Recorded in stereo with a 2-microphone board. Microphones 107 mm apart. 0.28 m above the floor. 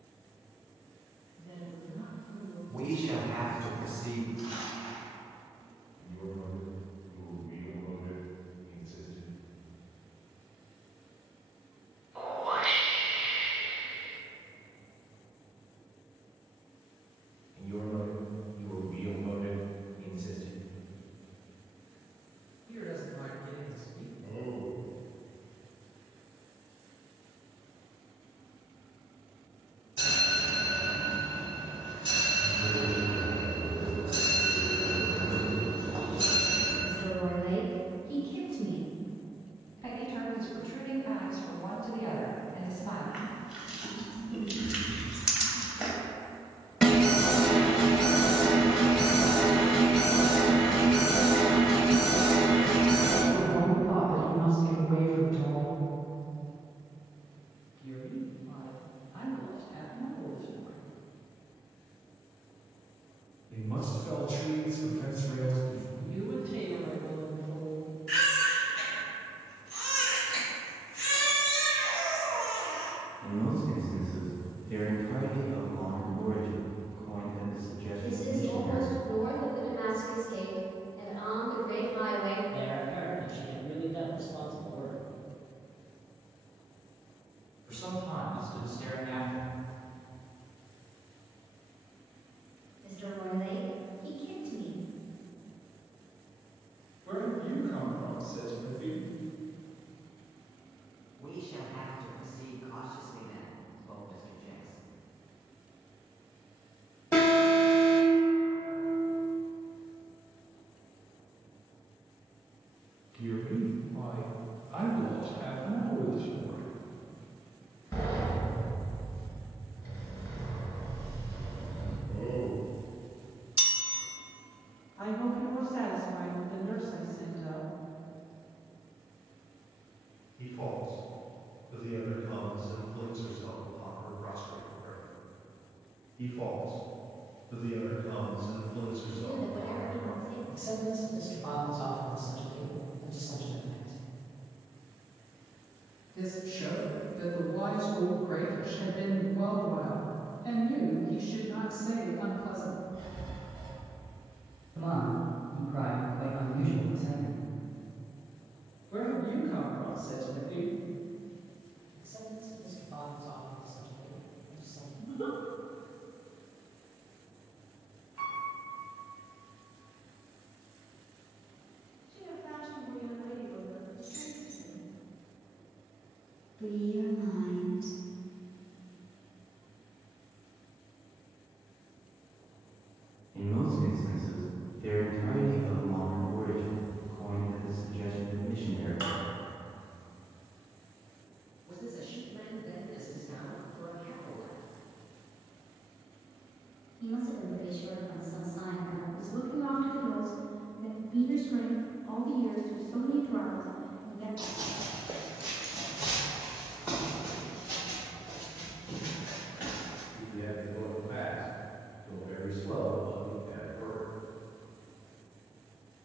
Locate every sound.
1.4 s a woman speaking: 20° left (ahead or behind), 1.9 m; by 2.6 s 50° left (ahead or behind), 1.4 m
2.7 s a man speaking: 20° right (ahead or behind), 1.0 m
4.4 s crumpling: 50° left (ahead or behind), 1.1 m
6.0 s a man speaking: 30° left (ahead or behind), 1.7 m
12.2 s a whoosh: 5° right (ahead or behind), 0.5 m
17.5 s a man speaking: 15° left (ahead or behind), 1.3 m
22.7 s a man speaking: 20° left (ahead or behind), 0.9 m
24.2 s a man speaking: 5° right (ahead or behind), 1.0 m
30.0 s a bell: 55° right (ahead or behind), 0.7 m
36.8 s a woman speaking: 25° right (ahead or behind), 1.3 m
39.8 s a woman speaking: 40° left (ahead or behind), 1.8 m
43.1 s crushing: 5° right (ahead or behind), 0.8 m
46.8 s an alarm: 5° left (ahead or behind), 0.8 m
53.3 s a woman speaking: 20° right (ahead or behind), 1.5 m
57.8 s a man speaking: 30° left (ahead or behind), 1.0 m
63.5 s a man speaking: 15° left (ahead or behind), 1.3 m
66.0 s a woman speaking: 15° right (ahead or behind), 1.0 m
68.1 s a baby crying: 5° left (ahead or behind), 1.4 m
73.2 s a man speaking: 20° left (ahead or behind), 1.6 m
78.0 s a woman speaking: 45° left (ahead or behind), 1.7 m
82.5 s a man speaking: 40° left (ahead or behind), 1.3 m
87.7 s a man speaking: 10° left (ahead or behind), 1.7 m
92.8 s a woman speaking: 10° right (ahead or behind), 1.2 m
97.0 s a woman speaking: centre (ahead or behind), 1.4 m
101.2 s a man speaking: 35° left (ahead or behind), 1.4 m
107.1 s an alarm: 25° left (ahead or behind), 0.8 m
113.1 s a man speaking: 10° right (ahead or behind), 0.9 m
117.9 s a sliding door: 35° left (ahead or behind), 0.8 m
122.1 s a man speaking: centre (ahead or behind), 0.9 m
123.6 s a chime: 60° left (ahead or behind), 0.5 m
125.0 s a woman speaking: 25° left (ahead or behind), 1.7 m
130.4 s a man speaking: 35° left (ahead or behind), 1.8 m
136.2 s a man speaking: 20° left (ahead or behind), 1.6 m
139.1 s a woman speaking: 10° left (ahead or behind), 1.4 m
140.5 s a man speaking: 15° left (ahead or behind), 1.6 m
146.2 s a woman speaking: 40° left (ahead or behind), 1.7 m
152.9 s writing: 30° left (ahead or behind), 1.8 m
154.8 s a man speaking: 25° right (ahead or behind), 1.1 m
158.9 s a woman speaking: 35° left (ahead or behind), 1.8 m
161.9 s a man speaking: 20° right (ahead or behind), 1.0 m
165.0 s a giggle: 75° left (ahead or behind), 1.2 m
168.2 s a piano: 15° right (ahead or behind), 1.1 m
172.1 s a woman speaking: 5° left (ahead or behind), 1.4 m
174.0 s keys jangling: 25° left (ahead or behind), 1.2 m
176.6 s a woman speaking: 10° left (ahead or behind), 1.4 m
183.3 s a man speaking: 20° left (ahead or behind), 1.0 m
189.0 s dishes clattering: 20° right (ahead or behind), 0.9 m
191.7 s a man speaking: 5° right (ahead or behind), 1.0 m
197.0 s a woman speaking: 40° left (ahead or behind), 1.4 m
199.1 s a woman speaking: 40° left (ahead or behind), 1.4 m
204.4 s running footsteps: 40° right (ahead or behind), 0.6 m; by 210.0 s 20° left (ahead or behind), 3 m
210.1 s a man speaking: 50° left (ahead or behind), 1.9 m